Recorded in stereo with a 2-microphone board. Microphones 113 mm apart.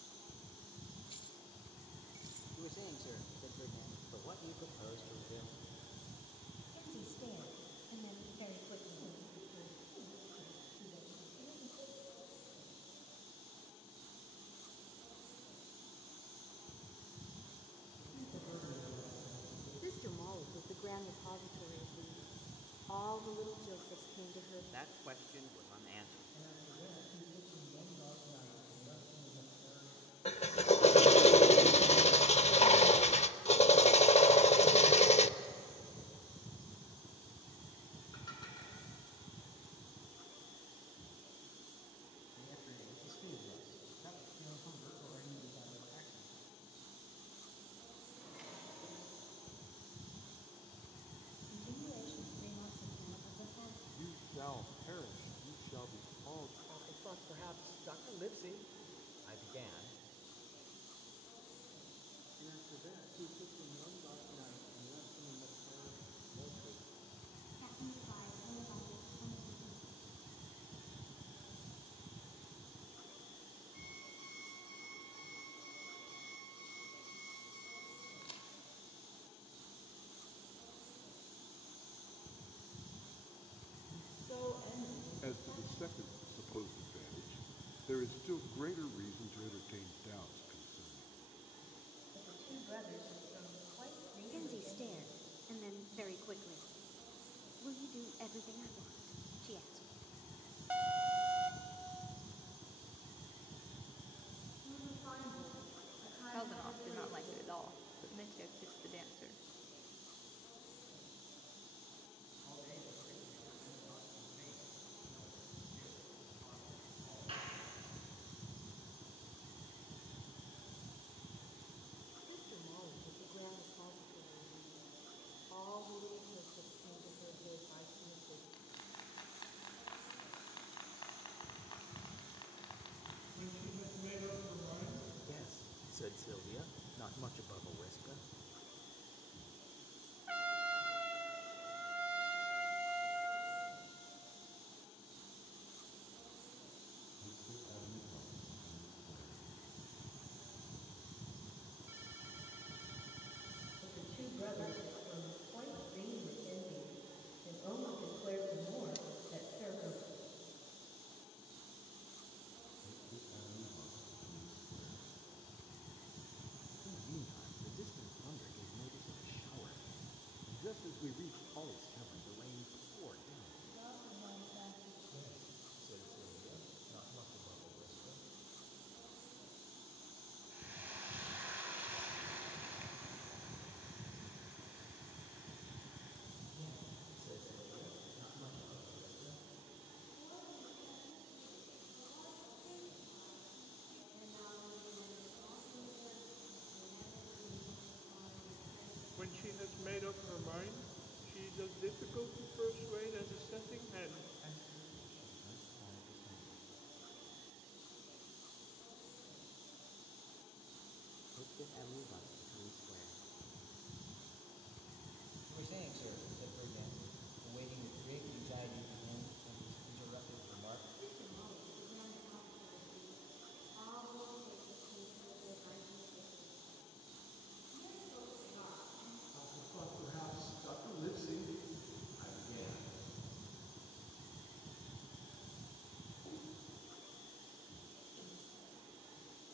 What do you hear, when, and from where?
1.1 s keys jangling: 50° left (ahead or behind), 0.8 m; by 2.5 s 40° right (ahead or behind), 1.2 m
2.6 s a man speaking: 40° left (ahead or behind), 1.1 m
4.1 s a man speaking: 45° left (ahead or behind), 1.2 m
6.7 s a woman speaking: 55° left (ahead or behind), 2.5 m
8.9 s a woman speaking: 25° left (ahead or behind), 3 m
11.8 s a cowbell: 35° right (ahead or behind), 7 m
18.0 s a man speaking: 65° left (ahead or behind), 6.5 m
19.8 s a woman speaking: 30° left (ahead or behind), 1.1 m
24.7 s a man speaking: 15° right (ahead or behind), 1.1 m
26.3 s a man speaking: 25° left (ahead or behind), 3.5 m
30.2 s a drill: 75° left (ahead or behind), 0.6 m
38.1 s dishes clattering: 35° left (ahead or behind), 4 m
42.4 s a man speaking: 35° left (ahead or behind), 3 m
48.1 s a microwave: 5° right (ahead or behind), 9 m
51.5 s a woman speaking: 65° left (ahead or behind), 2.5 m
53.9 s a man speaking: 35° left (ahead or behind), 0.8 m
56.7 s a man speaking: 20° right (ahead or behind), 1.6 m
62.4 s a man speaking: 35° right (ahead or behind), 1.6 m
67.6 s a woman speaking: 50° left (ahead or behind), 4 m
73.7 s an alarm clock: 50° right (ahead or behind), 9 m
78.2 s a crack: 55° left (ahead or behind), 2 m
83.9 s a woman speaking: 55° left (ahead or behind), 1.8 m
85.2 s a man speaking: 20° left (ahead or behind), 0.8 m
92.2 s a woman speaking: 15° right (ahead or behind), 4 m
94.3 s a woman speaking: centre (ahead or behind), 1.1 m
100.7 s an alarm: 15° right (ahead or behind), 1.5 m
104.6 s a woman speaking: centre (ahead or behind), 6 m
106.3 s a woman speaking: 5° left (ahead or behind), 1.0 m
112.4 s a man speaking: 10° right (ahead or behind), 4.5 m
117.3 s a clap: 55° right (ahead or behind), 6 m
122.3 s a woman speaking: 50° left (ahead or behind), 1.7 m
128.5 s a clap: 45° left (ahead or behind), 3 m
133.3 s a woman speaking: 75° right (ahead or behind), 4.5 m
135.3 s a man speaking: 25° left (ahead or behind), 0.8 m
140.3 s a trumpet: 15° right (ahead or behind), 1.4 m
147.2 s a man speaking: 50° left (ahead or behind), 2.5 m
151.9 s a ringtone: 20° right (ahead or behind), 1.9 m
153.8 s a woman speaking: 15° left (ahead or behind), 9 m
158.9 s cutlery clinking: 50° left (ahead or behind), 0.8 m
162.8 s a man speaking: 55° left (ahead or behind), 4 m
166.8 s a man speaking: 25° left (ahead or behind), 0.8 m
173.6 s a woman speaking: 50° right (ahead or behind), 2.5 m
175.1 s a man speaking: 55° right (ahead or behind), 2.5 m
180.5 s frying: 15° right (ahead or behind), 3.5 m
186.5 s a man speaking: 55° right (ahead or behind), 7 m
190.2 s a woman speaking: 75° left (ahead or behind), 6.5 m
194.1 s a woman speaking: 45° right (ahead or behind), 5 m
199.2 s a woman speaking: 10° right (ahead or behind), 1.5 m
204.4 s a man speaking: 15° right (ahead or behind), 3.5 m
211.3 s a man speaking: 35° left (ahead or behind), 1.2 m
215.5 s a man speaking: 65° right (ahead or behind), 2.5 m
221.0 s a woman speaking: 45° right (ahead or behind), 6.5 m
227.7 s a woman speaking: 80° left, 7 m
229.3 s a man speaking: 40° left (ahead or behind), 7 m
236.2 s a splash: 90° left, 5.5 m